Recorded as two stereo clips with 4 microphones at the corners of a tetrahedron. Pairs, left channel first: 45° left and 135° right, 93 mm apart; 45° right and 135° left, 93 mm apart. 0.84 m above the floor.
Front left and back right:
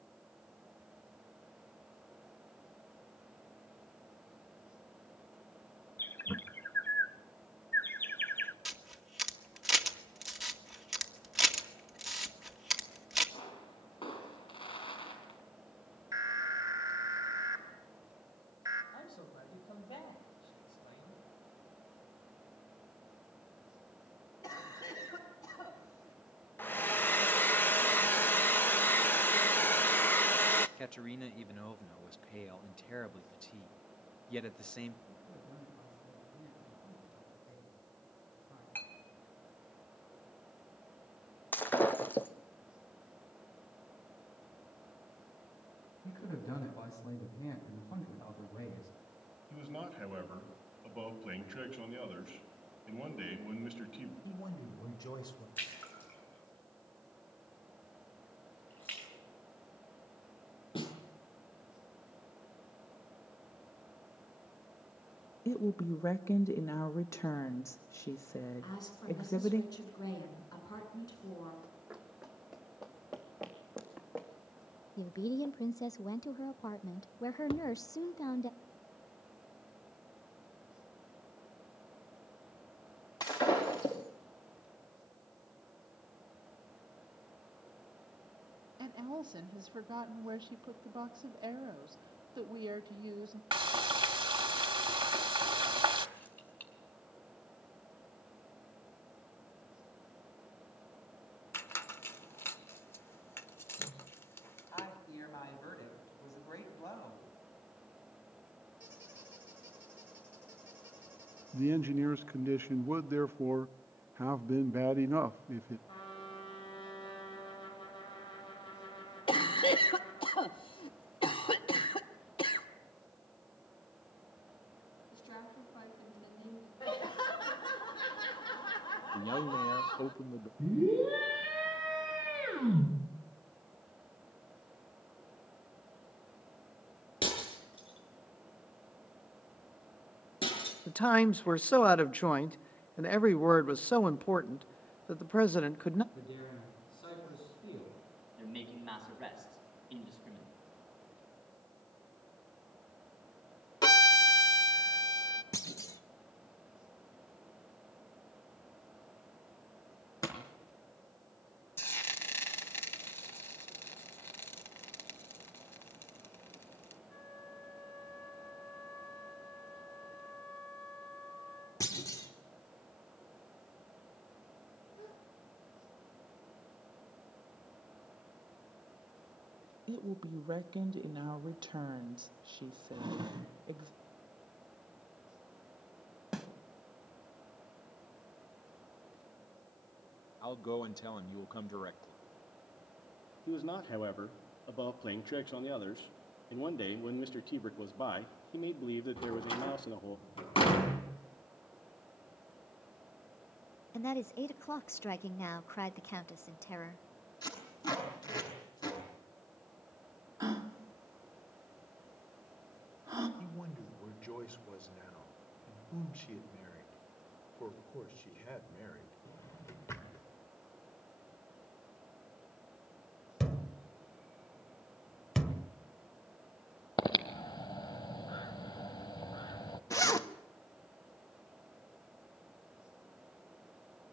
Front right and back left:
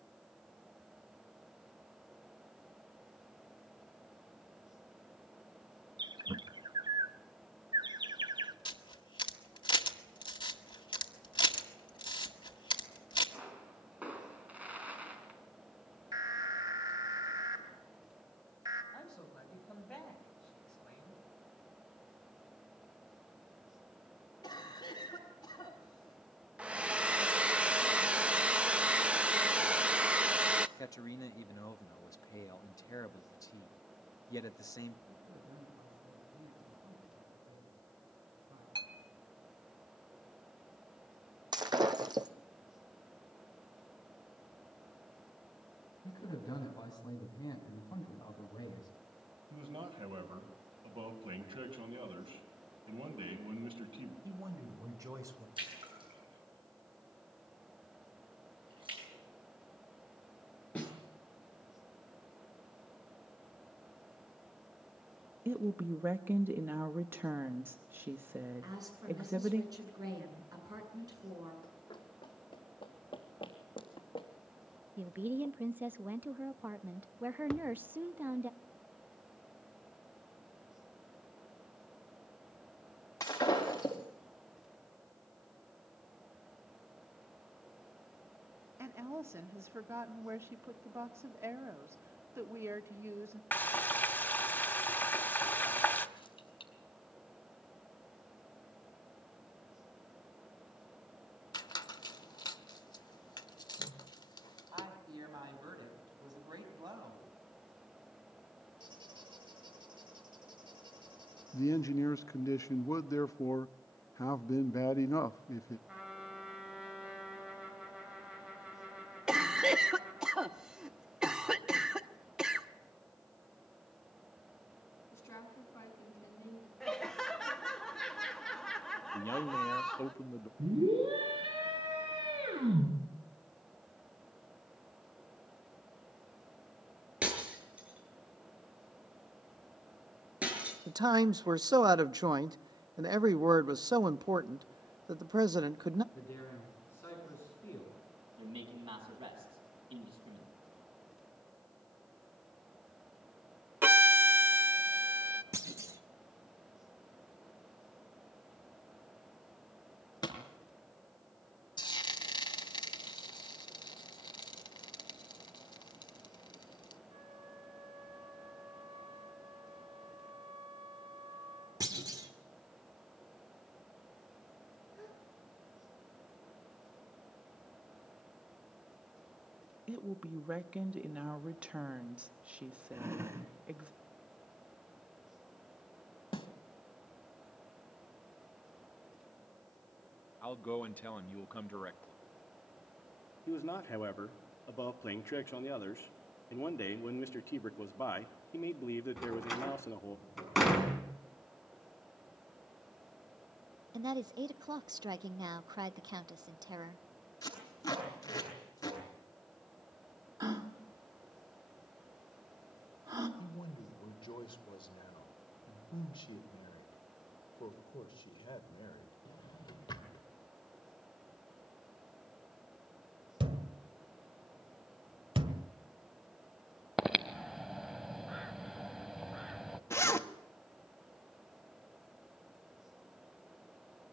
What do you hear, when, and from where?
6.0 s a bird: 110° left, 0.5 m
8.7 s a camera shutter: 50° right, 2 m
13.3 s a pop: 60° left, 4 m
16.1 s an alarm: 175° left, 4 m
18.9 s a man speaking: 35° left, 5.5 m
24.4 s a cough: straight ahead, 7.5 m
26.6 s a hair dryer: 80° left, 0.7 m
30.8 s a man speaking: 30° right, 1.0 m
35.1 s a man speaking: 125° left, 8.5 m
38.8 s a clink: 115° left, 3 m
41.5 s breaking glass: 110° left, 1.6 m
46.0 s a man speaking: straight ahead, 5 m
49.5 s a man speaking: 145° left, 4 m
54.2 s a man speaking: 85° left, 5 m
55.6 s a splash: 115° left, 9 m
60.8 s a snare drum: 30° left, 9 m
65.5 s a woman speaking: 85° left, 1.1 m
68.6 s a woman speaking: 90° left, 10 m
71.6 s running footsteps: 60° right, 2 m; by 75.5 s 25° right, 3.5 m
75.0 s a woman speaking: 75° left, 0.6 m
77.5 s a thud: 35° left, 0.9 m
83.2 s breaking glass: 5° left, 7.5 m
88.8 s a woman speaking: 165° right, 1.4 m
93.5 s frying: 110° right, 1.6 m
96.2 s keys jangling: 25° right, 5 m
101.5 s a squeak: 15° right, 0.7 m
104.7 s a woman speaking: 100° left, 5 m
108.8 s a squeak: 155° left, 8.5 m
111.5 s a man speaking: 80° right, 0.7 m
115.9 s a trumpet: 60° left, 5 m
119.3 s a cough: 55° left, 0.9 m
125.1 s a woman speaking: 15° left, 7.5 m
126.8 s laughter: 40° left, 1.7 m
129.1 s a man speaking: 15° left, 0.9 m
130.6 s a scream: 135° left, 9.5 m
137.2 s breaking glass: 60° left, 6.5 m
140.9 s a man speaking: 115° left, 0.7 m
146.1 s a man speaking: 20° left, 9.5 m
148.4 s a man speaking: 140° left, 8 m
153.8 s a violin: 75° left, 0.8 m
155.5 s a clunk: 90° left, 1.1 m
160.2 s a pop: 5° right, 5 m
161.8 s frying: 20° right, 1.7 m
167.1 s a flute: 120° left, 9.5 m
171.8 s a clunk: 95° left, 3 m
174.9 s a gasp: 40° left, 8.5 m
179.9 s a woman speaking: 150° right, 1.1 m
182.9 s a drawer: 170° right, 2.5 m
186.3 s a snare drum: 50° right, 1.6 m
190.4 s a man speaking: 25° left, 0.7 m
193.5 s a man speaking: 10° left, 1.3 m
199.2 s a door slam: 45° left, 6.5 m
203.9 s a woman speaking: 105° left, 0.7 m
207.4 s tape being pulled: 5° left, 7.5 m
210.4 s a gasp: 175° left, 3 m
213.4 s a man speaking: 30° right, 2.5 m
219.2 s a drawer: 10° right, 2 m
223.4 s a thud: 130° left, 1.9 m
227.0 s breathing: 50° left, 1.0 m
229.9 s a zipper: 5° left, 1.3 m